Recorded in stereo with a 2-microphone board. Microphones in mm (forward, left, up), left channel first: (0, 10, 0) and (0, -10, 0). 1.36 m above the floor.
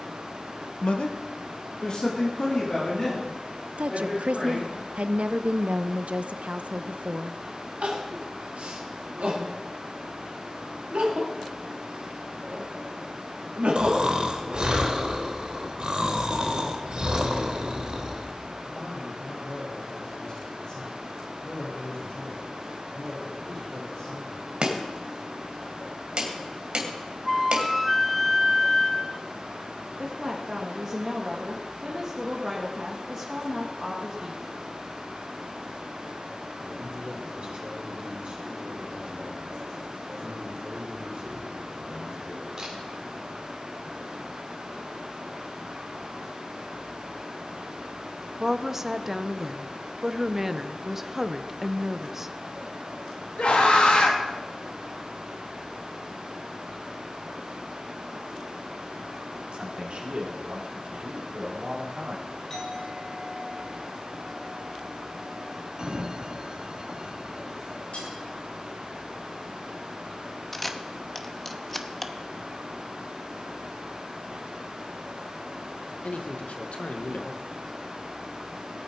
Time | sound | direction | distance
0.8 | a man speaking | 75° left (ahead or behind) | 0.9 m
3.8 | a woman speaking | 85° right | 0.6 m
7.8 | crying | 75° right (ahead or behind) | 2.5 m
13.8 | snoring | 45° right (ahead or behind) | 1.8 m
18.6 | a man speaking | 45° left (ahead or behind) | 6 m
24.6 | chopping | 60° right (ahead or behind) | 2 m
27.2 | a flute | 5° right (ahead or behind) | 0.6 m
30.0 | a woman speaking | 30° right (ahead or behind) | 1.6 m
36.6 | a man speaking | 60° right (ahead or behind) | 5.5 m
42.6 | a camera shutter | 25° right (ahead or behind) | 3.5 m
48.4 | a woman speaking | 10° right (ahead or behind) | 0.6 m
53.4 | a scream | 75° left (ahead or behind) | 3 m
59.5 | a man speaking | 65° right (ahead or behind) | 3 m
62.5 | a clink | 25° left (ahead or behind) | 5.5 m
65.8 | a sliding door | 30° right (ahead or behind) | 0.6 m
67.9 | cutlery clinking | 85° left | 7.5 m
70.5 | a camera shutter | 5° left (ahead or behind) | 0.8 m
76.0 | a man speaking | 80° left | 1.2 m